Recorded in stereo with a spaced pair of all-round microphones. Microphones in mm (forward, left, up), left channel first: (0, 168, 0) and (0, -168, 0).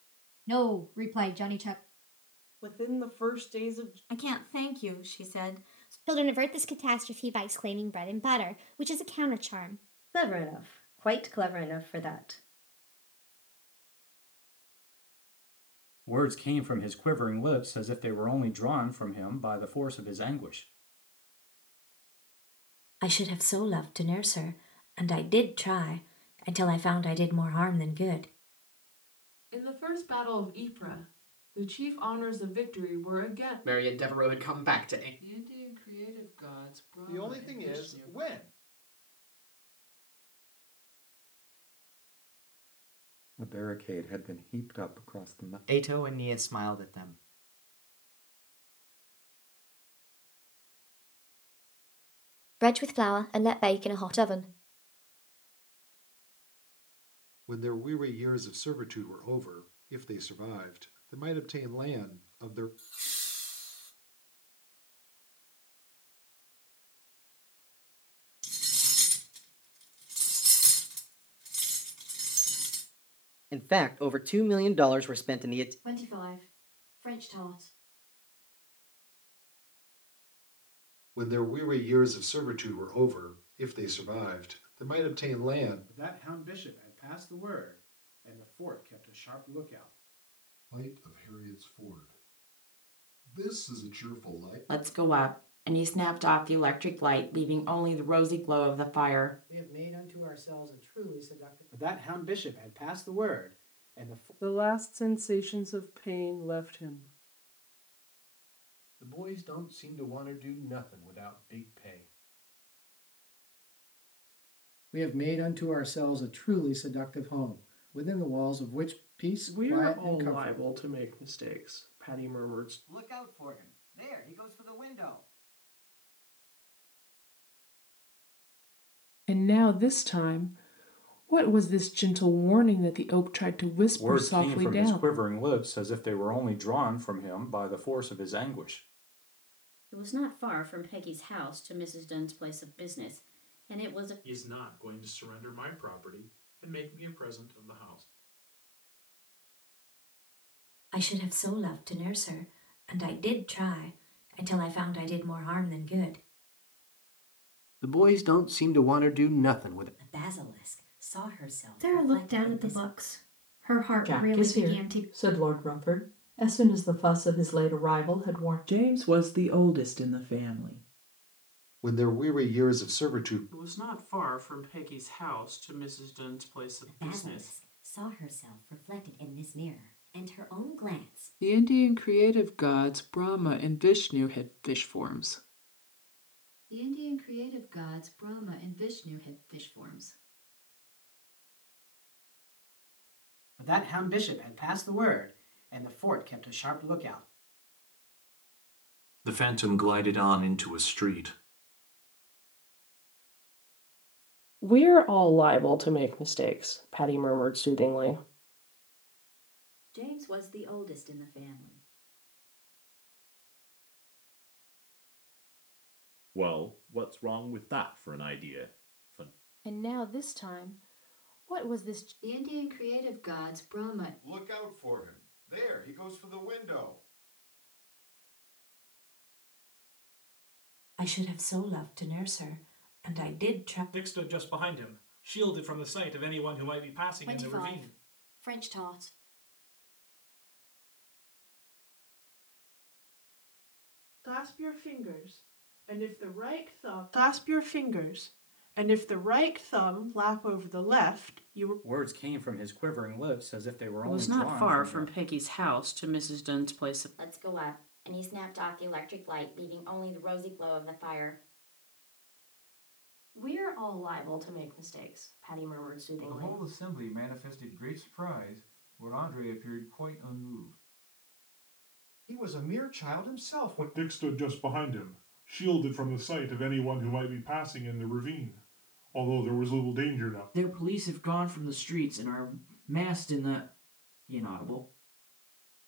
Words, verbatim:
No, replied Johnny Chuck. Within the first days of... I can't thank you, she said. Children, avert this catastrophe by exclaiming bread and butter, which is a counter-charm. Clever enough. Quite clever enough for that. Words came from his quivering lips as if they were only drawn from him by the force of his anguish. I should have so loved to nurse her, and I did try, until I found I did more harm than good. In the first battle of Ypres, the chief honors of victory were again... Marion Devereaux had come back to... The Indian creative gods brought... The only thing is, when? A barricade had been heaped up across the mountain. Ato and Nia smiled at them. Dredge with flour and let bake in a hot oven. When their weary years of servitude were over, if they survived, they might obtain land of their... In fact, over two million dollars were spent in the... Twenty-five. French tart. When their weary years of servitude were over, if they survived, they might obtain land. But that hound bishop had passed the word, and the fort kept a sharp lookout. Light of Harriet's Ford. This is a cheerful light. Let's go up. And he snapped off the electric light, leaving only the rosy glow of the fire. We have made unto ourselves a truly seductive... But that hound bishop had passed the word, and the... The last sensations of pain left him. The boys don't seem to want to do nothing without big pay. We have made unto ourselves a truly seductive home, within the walls of which peace, we quiet, are all and comfort. Liable to make mistakes, Patty murmured. Look out for him. There, he goes for the window. And now this time, what was this gentle warning that the oak tried to whisper Words softly came from down? His quivering lips as if they were only drawn from him by the force of his anguish. It was not far from Peggy's house to Missus Dunn's place of business, and it was a... He is not going to surrender my property and make me a present of the house. I should have so loved to nurse her, and I did try, until I found I did more harm than good. The boys don't seem to want to do nothing with it. A basilisk saw herself. Sarah looked down at the books. Her heart Jack really is began here, to... said Lord Rumford, as soon as the fuss of his late arrival had worn... James was the oldest in the family. When their weary years of servitude... It was not far from Peggy's house to Missus Dunn's place of the business. Basilisk saw herself reflected in this mirror, and her own glance. The Indian creative gods Brahma and Vishnu had fish forms. The Indian creative gods Brahma and Vishnu had fish forms. But that hound bishop had passed the word, and the fort kept a sharp lookout. The phantom glided on into a street. We're all liable to make mistakes, Patty murmured soothingly. James was the oldest in the family. Well, what's wrong with that for an idea? Fun. And now this time, what was this? The Indian creative gods Brahma. Look out for him. There, he goes for the window. I should have so loved to nurse her, and I did try. Dick stood just behind him, shielded from the sight of anyone who might be passing in the ravine. French tart. Clasp your fingers. And if the right thumb, clasp your fingers, and if the right thumb lap over the left, you were... Words came from his quivering lips as if they were only drawn. It was not far from, from Peggy's house to Missus Dunn's place of... Let's go up. And he snapped off the electric light, leaving only the rosy glow of the fire. We're all liable to make mistakes, Patty murmured soothingly. The whole assembly manifested great surprise, where Andre appeared quite unmoved. He was a mere child himself when... Dick stood just behind him, shielded from the sight of anyone who might be passing in the ravine, although there was little danger now. Their police have gone from the streets and are massed in the... The inaudible.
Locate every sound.
0.5 s a woman speaking: 70° right (ahead or behind), 1.0 m
2.6 s a woman speaking: 20° left (ahead or behind), 1.7 m
4.1 s a woman speaking: 55° left (ahead or behind), 0.9 m
6.1 s a woman speaking: 20° right (ahead or behind), 0.6 m
10.1 s a woman speaking: 5° left (ahead or behind), 1.5 m
16.1 s a man speaking: 65° left (ahead or behind), 0.7 m
23.0 s a woman speaking: 35° left (ahead or behind), 1.2 m
29.5 s a woman speaking: 50° right (ahead or behind), 4 m
33.6 s a man speaking: 60° right (ahead or behind), 2.5 m
35.2 s a woman speaking: 75° right (ahead or behind), 6 m
37.1 s a woman speaking: 15° left (ahead or behind), 1.7 m
43.4 s a man speaking: 5° left (ahead or behind), 0.9 m
45.7 s a man speaking: 70° right (ahead or behind), 0.8 m
52.6 s a woman speaking: centre (ahead or behind), 0.5 m
57.5 s a man speaking: 70° right (ahead or behind), 0.7 m
62.8 s laughter: 35° right (ahead or behind), 2.5 m
68.4 s cutlery clinking: 75° right (ahead or behind), 1.6 m
73.5 s a man speaking: 5° right (ahead or behind), 0.6 m
75.8 s a woman speaking: 65° right (ahead or behind), 3.5 m
81.2 s a man speaking: 60° right (ahead or behind), 3 m
85.9 s a man speaking: 50° right (ahead or behind), 1.8 m
90.7 s a man speaking: 70° right (ahead or behind), 6.5 m
94.7 s a woman speaking: 65° right (ahead or behind), 1.5 m
99.5 s a man speaking: 55° right (ahead or behind), 4.5 m
101.7 s a man speaking: 15° right (ahead or behind), 2.0 m
104.4 s a woman speaking: 5° left (ahead or behind), 0.8 m
109.0 s a man speaking: 20° left (ahead or behind), 2.0 m
114.9 s a man speaking: 35° left (ahead or behind), 1.5 m
119.5 s a woman speaking: 40° right (ahead or behind), 1.6 m
122.9 s a man speaking: 65° right (ahead or behind), 6 m
129.3 s a woman speaking: 30° left (ahead or behind), 0.6 m
134.0 s a man speaking: 10° left (ahead or behind), 1.2 m
139.9 s a woman speaking: 35° right (ahead or behind), 2 m
144.2 s a man speaking: 60° right (ahead or behind), 4.5 m
150.9 s a woman speaking: 45° right (ahead or behind), 3.5 m
157.8 s a man speaking: 65° left (ahead or behind), 0.6 m
160.0 s a woman speaking: 35° right (ahead or behind), 2.5 m
161.8 s a woman speaking: 85° right, 1.9 m
164.1 s a woman speaking: 15° left (ahead or behind), 1.6 m
168.7 s a woman speaking: 55° right (ahead or behind), 0.9 m
171.8 s a man speaking: 10° left (ahead or behind), 1.3 m
173.5 s a woman speaking: 70° right (ahead or behind), 5 m
176.9 s a woman speaking: 85° right, 4.5 m
181.4 s a woman speaking: 60° left (ahead or behind), 0.5 m
186.7 s a woman speaking: 80° right, 5.5 m
193.6 s a man speaking: 75° right (ahead or behind), 2.5 m
199.2 s a man speaking: 65° right (ahead or behind), 1.3 m
204.6 s a woman speaking: 15° left (ahead or behind), 0.8 m
209.9 s a woman speaking: 55° right (ahead or behind), 3 m
216.3 s a man speaking: 35° right (ahead or behind), 0.6 m
219.7 s a woman speaking: 10° left (ahead or behind), 1.0 m
222.2 s a woman speaking: 55° right (ahead or behind), 4 m
224.2 s a man speaking: 65° right (ahead or behind), 6 m
231.0 s a woman speaking: 60° right (ahead or behind), 5 m
233.9 s a man speaking: 65° right (ahead or behind), 2 m
237.3 s a woman speaking: 65° right (ahead or behind), 1.6 m
244.2 s a woman speaking: 45° right (ahead or behind), 3 m
247.1 s a woman speaking: 70° right (ahead or behind), 1.1 m
251.8 s a man speaking: 30° right (ahead or behind), 1.3 m
254.1 s a woman speaking: 55° right (ahead or behind), 0.9 m
257.2 s a woman speaking: 60° right (ahead or behind), 3 m
263.4 s a woman speaking: 60° right (ahead or behind), 3.5 m
266.3 s a man speaking: 80° right, 6.5 m
272.3 s a man speaking: 60° right (ahead or behind), 5.5 m
273.9 s a man speaking: 10° right (ahead or behind), 2 m
280.5 s a man speaking: 75° right (ahead or behind), 4.5 m